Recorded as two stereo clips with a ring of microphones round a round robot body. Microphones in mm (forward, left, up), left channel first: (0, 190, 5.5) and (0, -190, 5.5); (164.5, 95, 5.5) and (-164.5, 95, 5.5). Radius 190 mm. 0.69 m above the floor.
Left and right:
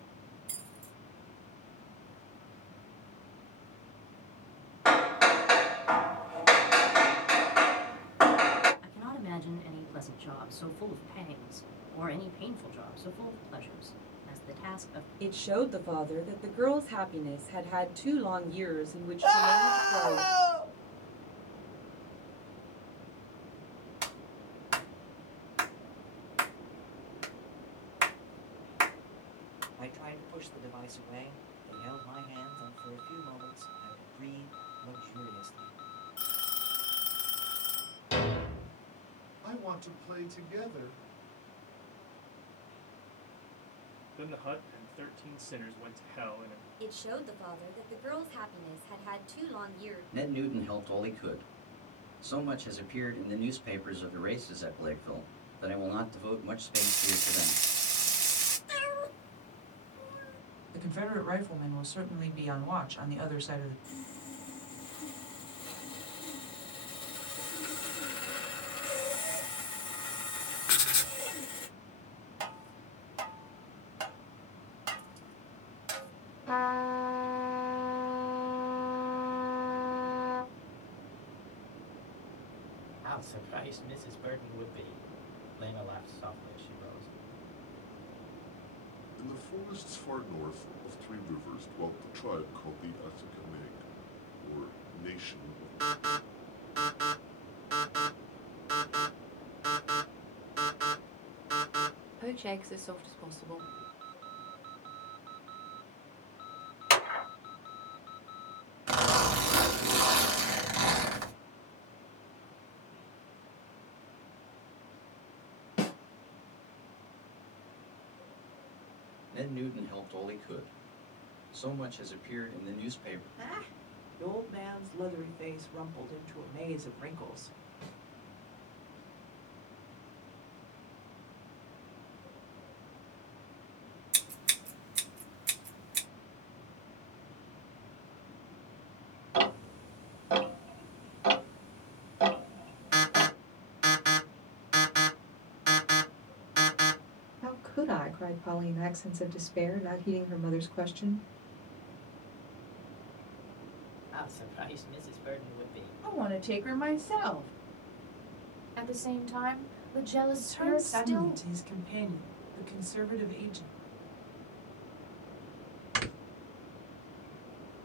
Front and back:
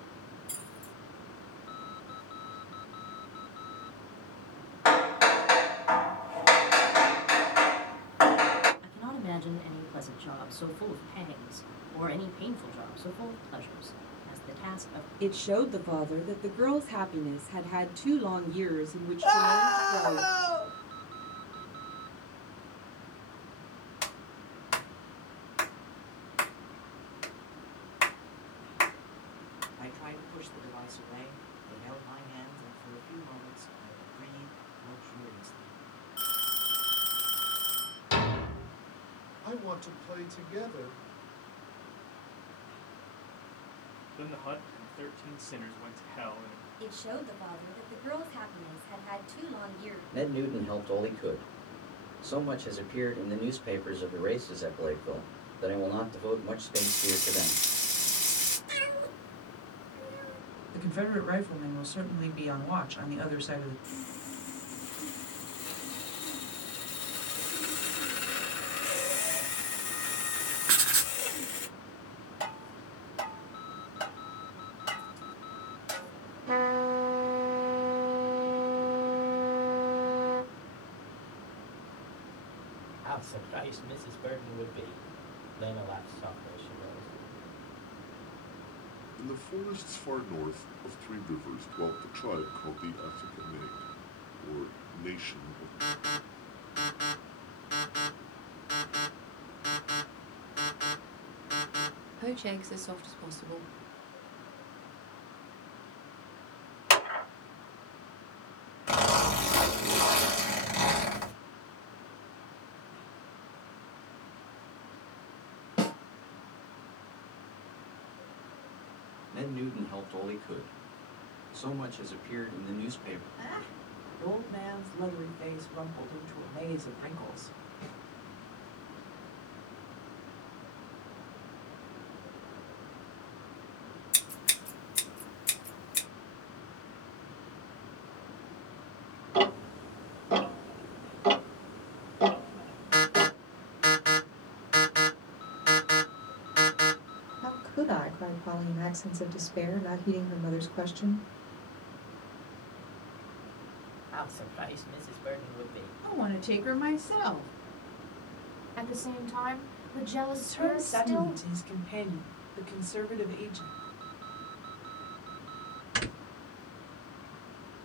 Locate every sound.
0.5 s keys jangling: 55° right, 1.2 m
4.8 s hammering: straight ahead, 0.7 m
8.8 s a woman speaking: 65° left, 1.2 m
15.2 s a woman speaking: 120° right, 1.1 m
19.2 s a scream: 65° right, 0.8 m
24.0 s a clap: 30° right, 1.0 m
29.8 s a man speaking: 95° right, 1.4 m
36.2 s a phone ringing: 40° left, 1.1 m
38.1 s a thud: 20° left, 1.1 m
39.4 s a man speaking: 70° right, 1.7 m
44.2 s a man speaking: 45° right, 0.7 m
46.8 s a woman speaking: 125° right, 0.8 m
50.1 s a man speaking: 110° right, 1.7 m
56.8 s frying: 70° right, 0.8 m
58.7 s a cat meowing: 120° left, 0.7 m
60.7 s a woman speaking: 55° right, 2 m
63.8 s sawing: 15° left, 0.5 m
70.7 s writing: 135° left, 0.5 m
72.4 s tapping: 55° right, 1.0 m
76.5 s a trumpet: 170° left, 1.0 m
83.0 s a man speaking: 60° right, 1.8 m
89.2 s a man speaking: 55° left, 0.6 m
95.8 s an alarm: 50° right, 1.2 m
102.2 s a woman speaking: 170° right, 0.5 m
106.9 s a clap: 25° left, 1.3 m
108.9 s a zipper: 40° right, 1.0 m
115.8 s a snare drum: 70° left, 1.1 m
119.3 s a man speaking: 105° right, 1.2 m
123.4 s a woman speaking: 40° right, 1.3 m
127.8 s a snare drum: 40° right, 1.5 m
134.1 s scissors: 25° right, 0.8 m
139.3 s ticking: 125° right, 0.9 m
142.9 s an alarm: 65° right, 2 m
147.4 s a woman speaking: 5° right, 1.2 m
154.1 s a man speaking: 80° left, 1.0 m
156.0 s a woman speaking: 10° right, 0.9 m
158.8 s a woman speaking: 95° right, 1.1 m
160.4 s a woman speaking: 50° right, 1.7 m
165.9 s snoring: 105° right, 1.8 m